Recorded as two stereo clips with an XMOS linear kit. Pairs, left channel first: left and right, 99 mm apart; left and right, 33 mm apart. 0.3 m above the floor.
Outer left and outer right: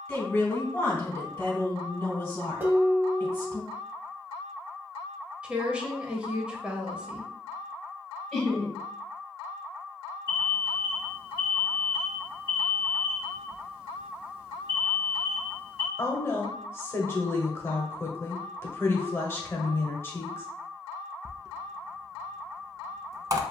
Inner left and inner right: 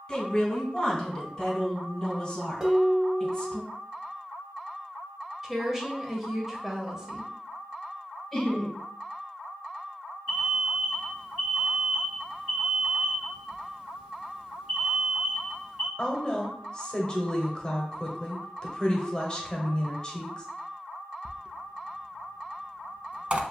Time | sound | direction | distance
0.1 | a woman speaking | 20° left (ahead or behind) | 2 m
2.6 | dishes clattering | 20° right (ahead or behind) | 1.0 m
5.4 | a woman speaking | 10° right (ahead or behind) | 1.0 m
8.3 | laughter | 5° left (ahead or behind) | 1.9 m
10.3 | an alarm | 20° right (ahead or behind) | 1.7 m
16.0 | a woman speaking | 25° left (ahead or behind) | 1.1 m
21.2 | a squeak | 35° right (ahead or behind) | 0.6 m